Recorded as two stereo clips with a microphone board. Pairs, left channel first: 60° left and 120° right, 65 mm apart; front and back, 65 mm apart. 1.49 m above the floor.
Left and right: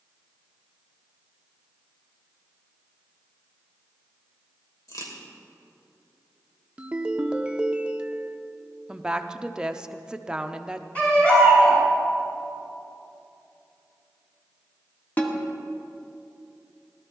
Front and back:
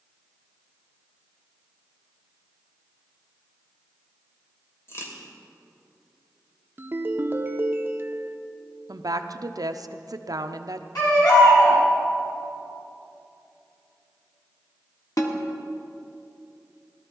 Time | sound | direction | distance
4.9 | a crack | 45° left | 2.5 m
6.8 | a ringtone | straight behind | 0.7 m
8.9 | a woman speaking | 160° left | 0.7 m
10.9 | a baby crying | 10° right | 6.5 m
15.2 | a snare drum | 5° left | 1.6 m